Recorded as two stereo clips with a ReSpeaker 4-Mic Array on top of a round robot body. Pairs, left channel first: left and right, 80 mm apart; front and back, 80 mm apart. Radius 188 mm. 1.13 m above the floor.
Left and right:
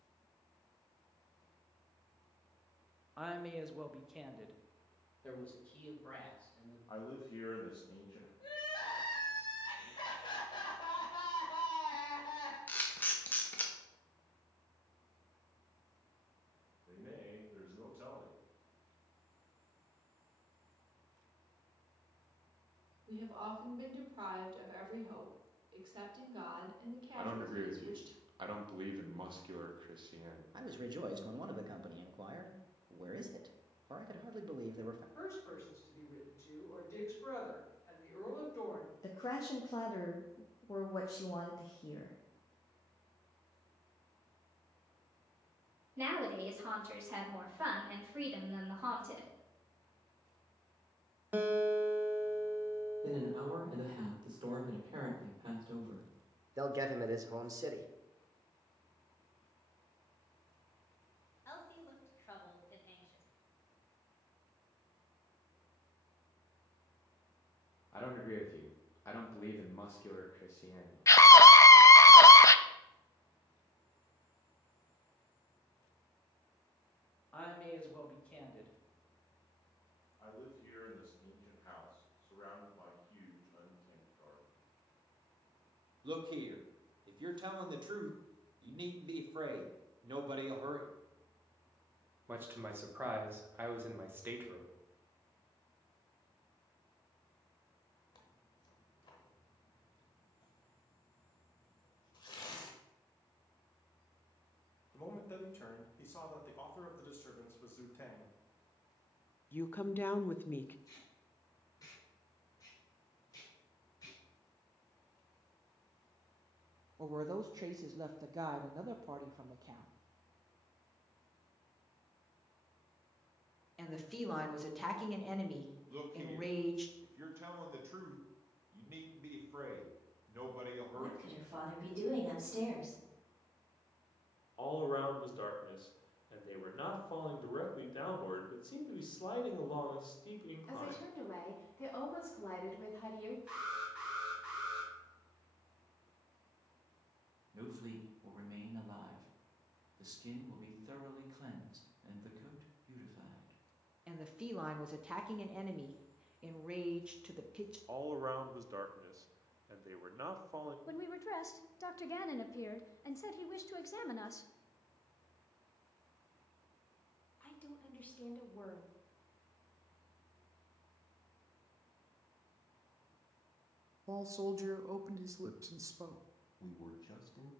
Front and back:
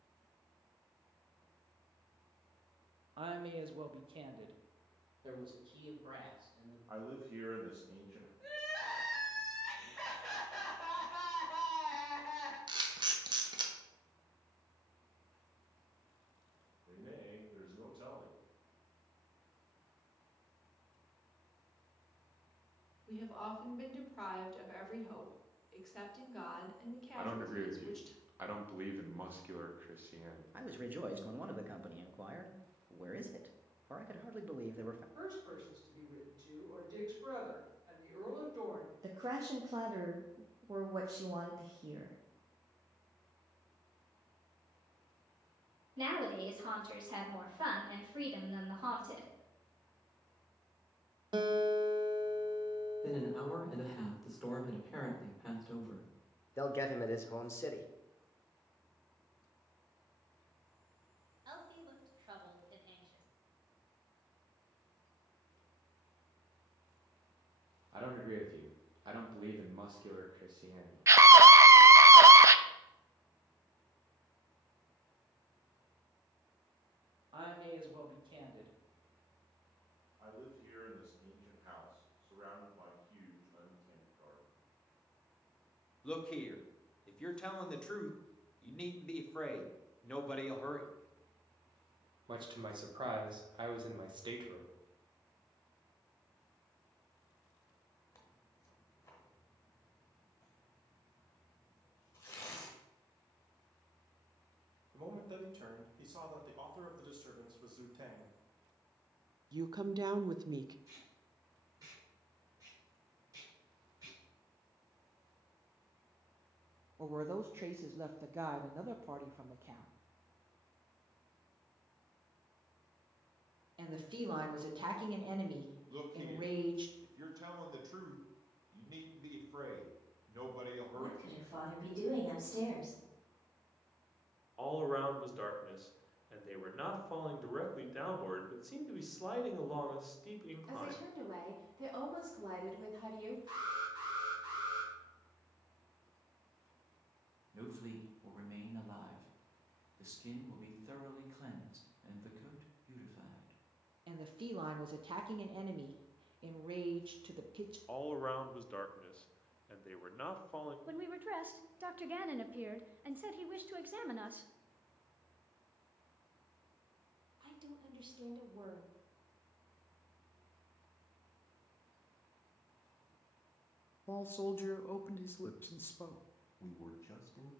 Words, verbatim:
I may as well be candid. There was a key of brass in the... I live here in this ancient... They may, there's no telling. We have often been deprived of every hope, except in God and the casualties I don't agree with you. Which I don't believe in muscular Christianity. I was rejoiced when one of the company inquired, "Where is it?" For I could hardly believe they were found. First persons to be written to are Dick's brother and the Earl of Dorne. The crash and clatter were what she wanted to hear. Nowadays, haunters have more fun and freedom than the haunted. In an hour and a half, the storm had apparently passed over. They'll get him at his home city. Elsie looked troubled and anxious. I don't agree with you. I don't believe in muscular Christianity. I may as well be candid. I live here in this ancient house, surrounded by huge, unkempt gardens. Look here, if you're telling the truth, you needn't be afraid. Nobody'll hurt you. Much to my surprise, I was in my stateroom. The moment that he turned, he saw that the author of the disturbance was Zhu Tang. You come down with me. Or were those traces left to guide another party from the camp? And the feline was attacking an enemy. Look here, enraged. If you're telling the truth, you needn't be afraid. Nobody'll hurt you. What could your father be doing upstairs? All around was darkness, and they were not falling directly downward, but seemed to be sliding along a steep incline. As they turned away, they almost collided with Hadiu. No flea will remain alive. The skin will be thoroughly cleansed, and the coat beautified. And the feline was attacking an enemy, enraged to the pitch. All around was darkness, and they were not falling. When we were dressed, Doctor Gannon appeared and said he wished to examine us. I don't understand a word. Fall Soldier opened his lips and spoke. We were just in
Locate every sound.
3.2 s a woman speaking: 175° right, 0.5 m
5.2 s a man speaking: 165° left, 2 m
6.9 s a man speaking: 125° left, 1.0 m
8.4 s crying: 90° left, 1.9 m
12.7 s a camera shutter: 155° left, 1.0 m
16.9 s a man speaking: 155° right, 1.9 m
23.1 s a woman speaking: 85° right, 1.7 m
27.1 s a man speaking: 115° right, 0.8 m
30.5 s a man speaking: 110° right, 0.9 m
35.1 s a woman speaking: 145° left, 3 m
39.0 s a woman speaking: 135° left, 0.7 m
46.0 s a woman speaking: 150° right, 2.5 m
51.3 s a guitar: 155° right, 0.9 m
53.0 s a man speaking: 90° right, 1.7 m
56.6 s a man speaking: 55° right, 0.9 m
61.5 s a woman speaking: 150° left, 1.5 m
67.9 s a man speaking: 145° left, 0.6 m
71.1 s a scream: 135° left, 0.5 m
77.3 s a woman speaking: 165° left, 1.7 m
80.2 s a man speaking: 145° left, 1.6 m
86.0 s a man speaking: 80° right, 1.0 m
92.3 s a man speaking: 155° right, 1.0 m
98.2 s tearing paper: 60° left, 0.9 m
104.9 s a man speaking: 150° left, 1.3 m
109.5 s a woman speaking: 155° left, 0.5 m
110.9 s tape being pulled: 135° left, 2.5 m
117.0 s a woman speaking: 125° right, 0.5 m
123.8 s a woman speaking: straight behind, 1.3 m
125.9 s a man speaking: 145° right, 1.3 m
130.9 s a woman speaking: 145° right, 3.5 m
134.6 s a man speaking: 90° left, 1.3 m
140.7 s a woman speaking: 150° left, 2.5 m
143.5 s an alarm: 165° right, 3 m
147.5 s a man speaking: 125° right, 1.6 m
154.1 s a woman speaking: 170° right, 0.5 m
157.9 s a man speaking: 70° right, 0.7 m
160.9 s a woman speaking: 120° left, 0.7 m
167.4 s a woman speaking: 160° left, 1.0 m
174.1 s a man speaking: 55° right, 0.6 m
176.6 s a man speaking: 55° left, 1.0 m